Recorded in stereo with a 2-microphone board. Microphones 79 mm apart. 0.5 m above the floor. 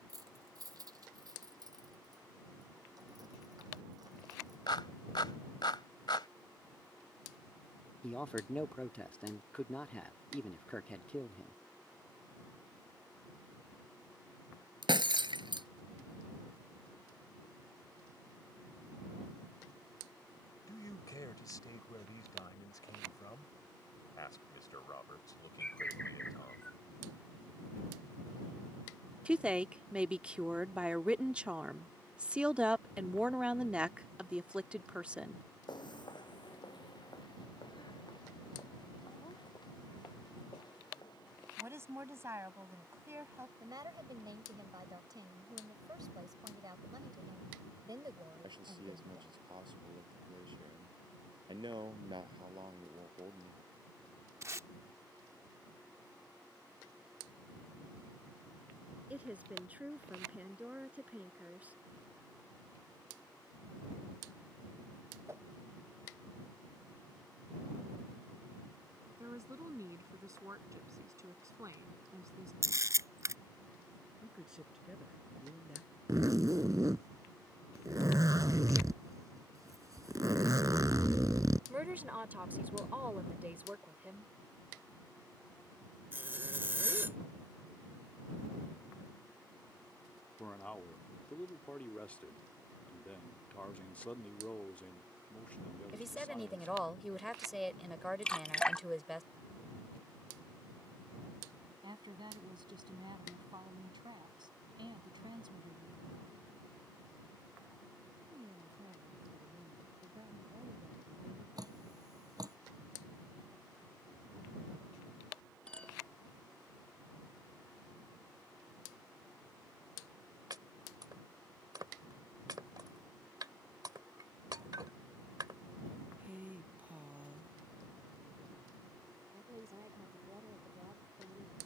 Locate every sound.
0.1 s keys jangling: 55° right (ahead or behind)
4.7 s a clap: 70° left (ahead or behind)
8.0 s a man speaking: 15° left (ahead or behind)
14.8 s breaking glass: 85° right
20.7 s a man speaking: 55° left (ahead or behind)
25.6 s a bird: 15° left (ahead or behind)
29.2 s a woman speaking: 15° right (ahead or behind)
35.7 s footsteps: 70° left (ahead or behind)
41.6 s a woman speaking: 35° right (ahead or behind)
43.6 s a woman speaking: 60° right (ahead or behind)
48.4 s a man speaking: 85° right
54.4 s tape being pulled: 40° right (ahead or behind)
59.1 s a woman speaking: 20° right (ahead or behind)
65.3 s a whoosh: 35° right (ahead or behind)
69.2 s a woman speaking: 45° right (ahead or behind)
72.6 s a camera shutter: 40° right (ahead or behind)
74.2 s a man speaking: 10° right (ahead or behind)
76.1 s a zipper: 50° right (ahead or behind)
81.7 s a woman speaking: 20° right (ahead or behind)
86.1 s a zipper: 25° right (ahead or behind)
90.4 s a man speaking: 15° left (ahead or behind)
95.9 s a woman speaking: centre (ahead or behind)
98.2 s dripping: 10° left (ahead or behind)
101.8 s a woman speaking: 80° right
108.2 s a woman speaking: 80° right
111.6 s dripping: 55° right (ahead or behind)
115.7 s a clink: 15° left (ahead or behind)
120.5 s chopping: 60° right (ahead or behind)
126.2 s a woman speaking: 20° right (ahead or behind)
129.3 s a woman speaking: 40° right (ahead or behind)